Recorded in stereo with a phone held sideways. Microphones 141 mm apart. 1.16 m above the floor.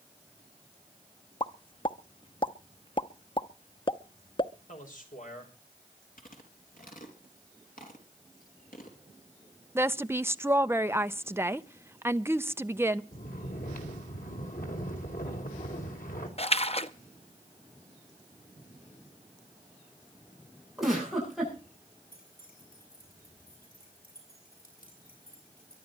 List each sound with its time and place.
1.4 s a pop: 35° left (ahead or behind), 0.7 m
4.7 s a man speaking: 70° left (ahead or behind), 5.5 m
6.2 s chewing: 75° left (ahead or behind), 4.5 m
9.8 s a woman speaking: 15° right (ahead or behind), 0.7 m
13.1 s snoring: 75° left (ahead or behind), 4.5 m
16.4 s a splash: 45° left (ahead or behind), 0.9 m
20.8 s a giggle: 5° right (ahead or behind), 9 m
22.1 s keys jangling: 85° left, 8 m